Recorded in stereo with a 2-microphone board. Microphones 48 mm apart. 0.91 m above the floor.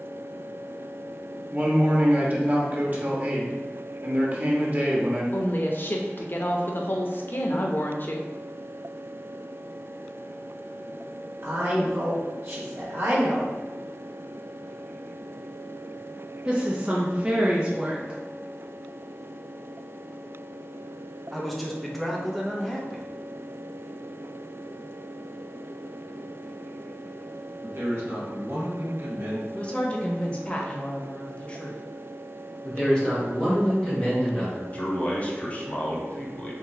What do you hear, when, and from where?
1.5 s a man speaking: 40° right (ahead or behind), 1.1 m
5.3 s a woman speaking: 45° left (ahead or behind), 0.7 m
11.4 s a woman speaking: 55° right (ahead or behind), 1.4 m
16.4 s a woman speaking: 20° right (ahead or behind), 0.7 m
21.3 s a man speaking: centre (ahead or behind), 0.9 m
27.6 s a man speaking: 65° right (ahead or behind), 1.9 m
29.5 s a woman speaking: 25° left (ahead or behind), 1.0 m
32.6 s a man speaking: 20° left (ahead or behind), 1.6 m
34.7 s a man speaking: 30° left (ahead or behind), 1.0 m